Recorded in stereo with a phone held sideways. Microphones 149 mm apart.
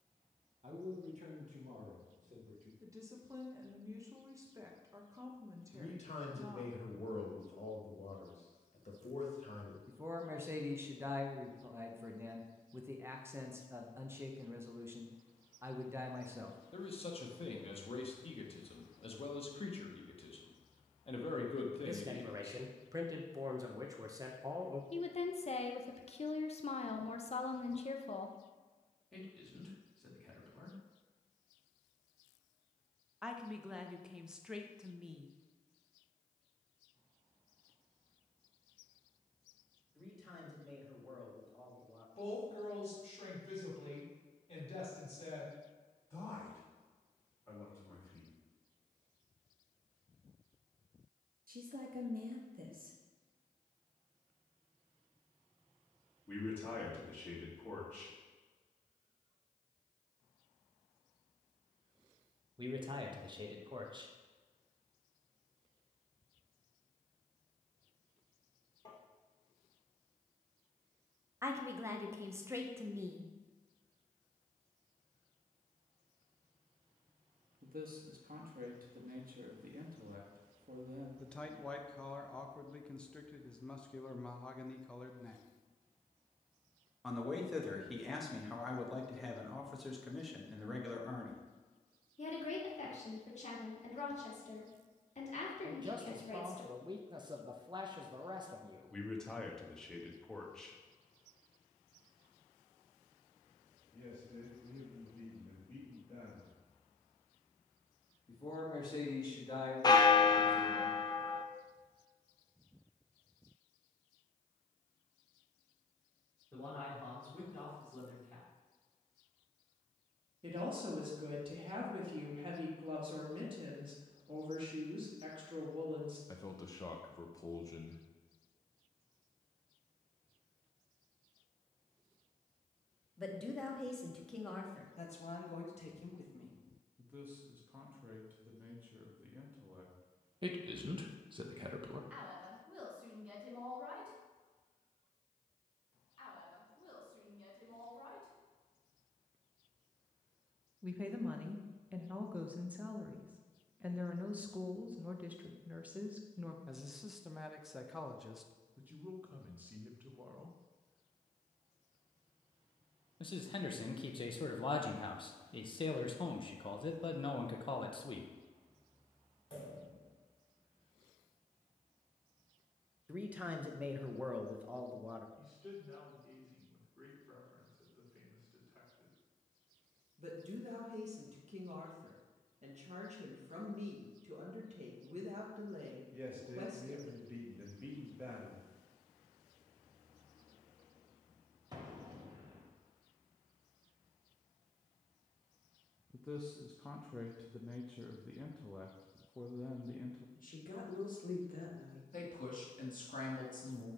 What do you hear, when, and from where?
0.6 s a man speaking: 45° right (ahead or behind), 1.1 m; by 2.7 s 55° right (ahead or behind), 1.9 m
2.8 s a woman speaking: 20° right (ahead or behind), 1.0 m
5.7 s a man speaking: 50° left (ahead or behind), 1.5 m
9.9 s a man speaking: 15° right (ahead or behind), 0.7 m
16.7 s a man speaking: 40° left (ahead or behind), 1.0 m
21.9 s a man speaking: 25° right (ahead or behind), 0.8 m
24.9 s a woman speaking: 45° left (ahead or behind), 0.6 m
29.1 s a man speaking: centre (ahead or behind), 2 m
33.2 s a woman speaking: 5° right (ahead or behind), 0.6 m
40.0 s a man speaking: centre (ahead or behind), 2 m
42.2 s a woman speaking: 45° left (ahead or behind), 2.5 m
46.1 s a man speaking: 20° left (ahead or behind), 3 m
51.5 s a woman speaking: 75° right (ahead or behind), 1.1 m
56.3 s a man speaking: 15° left (ahead or behind), 1.6 m
62.6 s a man speaking: 30° right (ahead or behind), 0.9 m
68.8 s tapping: 30° left (ahead or behind), 1.5 m
71.4 s a woman speaking: 20° right (ahead or behind), 0.7 m
77.6 s a man speaking: 80° right, 1.1 m
81.2 s a man speaking: 5° left (ahead or behind), 0.6 m
87.0 s a man speaking: centre (ahead or behind), 1.1 m
92.2 s a woman speaking: 50° left (ahead or behind), 1.6 m
95.6 s a man speaking: 30° right (ahead or behind), 0.6 m
98.9 s a man speaking: 5° left (ahead or behind), 1.0 m
103.9 s a man speaking: 15° left (ahead or behind), 1.9 m
108.3 s a man speaking: 25° left (ahead or behind), 1.9 m
109.8 s a bell: 25° left (ahead or behind), 0.5 m
116.5 s a man speaking: 15° left (ahead or behind), 3 m
120.4 s a woman speaking: 35° right (ahead or behind), 1.5 m
126.3 s a man speaking: 25° left (ahead or behind), 0.7 m
133.2 s a woman speaking: 5° left (ahead or behind), 1.2 m
135.0 s a man speaking: 50° left (ahead or behind), 1.1 m
137.0 s a man speaking: 15° right (ahead or behind), 1.2 m
140.4 s a man speaking: 35° right (ahead or behind), 0.8 m
142.1 s a woman speaking: 10° right (ahead or behind), 1.8 m
146.2 s a woman speaking: 35° left (ahead or behind), 2 m
150.8 s a woman speaking: 10° right (ahead or behind), 0.7 m
156.7 s a man speaking: centre (ahead or behind), 0.6 m
158.8 s a man speaking: 10° right (ahead or behind), 0.9 m
163.2 s a man speaking: 35° left (ahead or behind), 0.6 m
169.5 s a pop: 40° left (ahead or behind), 2.5 m
173.1 s a man speaking: 10° right (ahead or behind), 0.7 m
175.4 s a man speaking: centre (ahead or behind), 3 m
180.2 s a woman speaking: 50° right (ahead or behind), 1.1 m
186.1 s a man speaking: 10° right (ahead or behind), 1.5 m
191.7 s an explosion: 25° right (ahead or behind), 1.1 m
196.1 s a man speaking: 5° left (ahead or behind), 0.6 m
200.3 s a woman speaking: 70° left (ahead or behind), 1.3 m
202.1 s a woman speaking: 65° left (ahead or behind), 1.6 m